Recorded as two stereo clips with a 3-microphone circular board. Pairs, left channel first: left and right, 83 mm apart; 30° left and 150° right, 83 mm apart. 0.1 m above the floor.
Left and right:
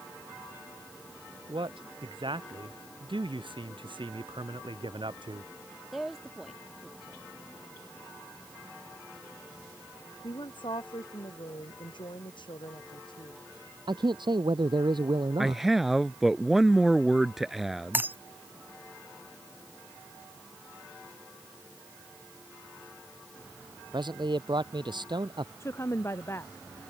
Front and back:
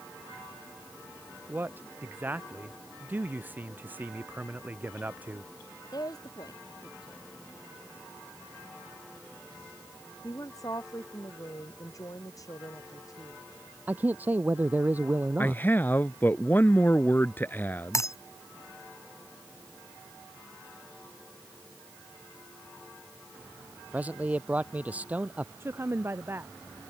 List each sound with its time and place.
1.5 s a man speaking: 85° right; by 5.5 s 80° right
5.9 s a woman speaking: straight ahead
10.2 s a woman speaking: 75° left
13.9 s a man speaking: 80° right
15.4 s a man speaking: 5° right
17.9 s breaking glass: 25° right
23.9 s a man speaking: 80° right
25.6 s a woman speaking: 150° left